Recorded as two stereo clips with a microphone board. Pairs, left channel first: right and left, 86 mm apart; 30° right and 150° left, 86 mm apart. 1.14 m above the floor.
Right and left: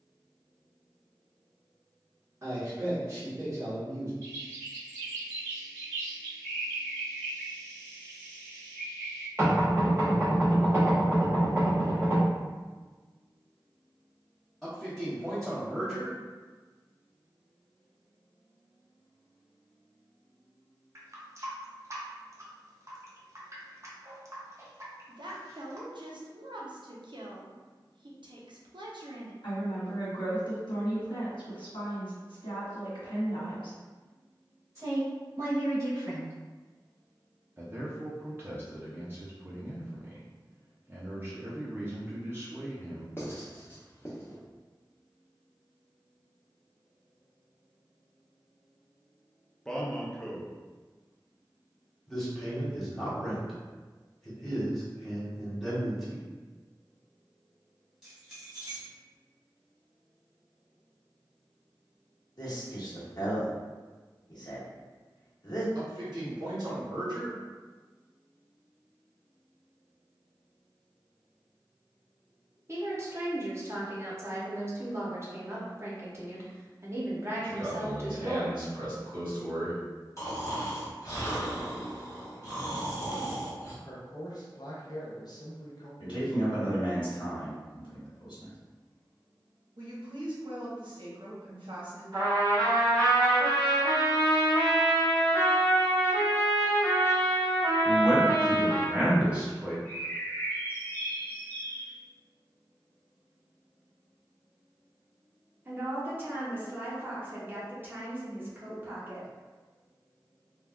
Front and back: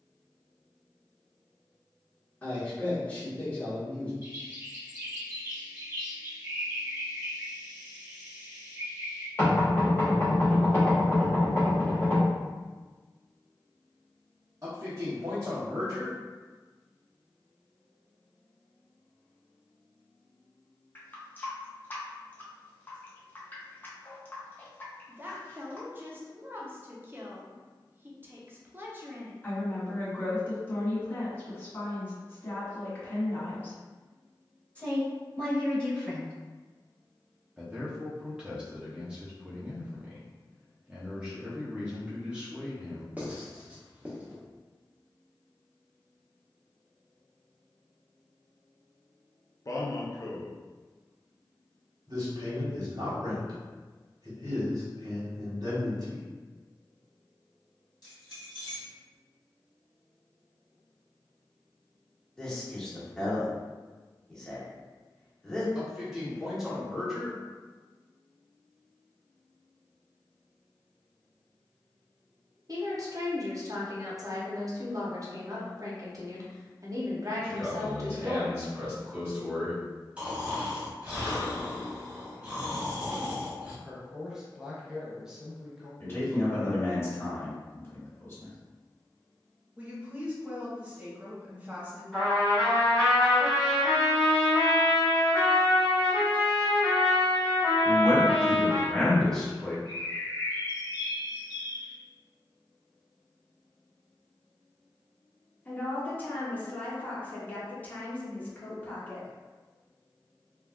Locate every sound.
2.4 s a man speaking: 40° left, 1.3 m
4.2 s a bird: 160° right, 1.2 m
9.4 s knocking: 30° left, 1.1 m
14.6 s a man speaking: 175° right, 0.7 m
20.9 s a running tap: 35° left, 0.6 m
25.1 s a woman speaking: 90° left, 0.6 m
29.4 s a woman speaking: 95° right, 1.5 m
34.8 s a woman speaking: 45° left, 1.8 m
37.6 s a man speaking: 90° left, 0.6 m
43.2 s writing: 140° right, 0.9 m
49.6 s a man speaking: 15° right, 0.6 m
52.1 s a man speaking: straight behind, 1.1 m
58.0 s keys jangling: 5° left, 1.5 m
62.4 s a man speaking: 110° right, 1.0 m
65.8 s a man speaking: 65° left, 1.3 m
72.7 s a woman speaking: 130° left, 0.8 m
77.4 s a man speaking: 75° left, 1.2 m
80.2 s snoring: 135° right, 1.2 m
83.8 s a man speaking: 125° right, 0.9 m
86.0 s a man speaking: 90° right, 1.4 m
89.8 s a woman speaking: 80° left, 1.1 m
92.1 s a trumpet: 50° left, 1.6 m
97.8 s a man speaking: 40° left, 0.6 m
99.8 s a bird: 35° right, 0.8 m
105.7 s a woman speaking: 30° left, 0.9 m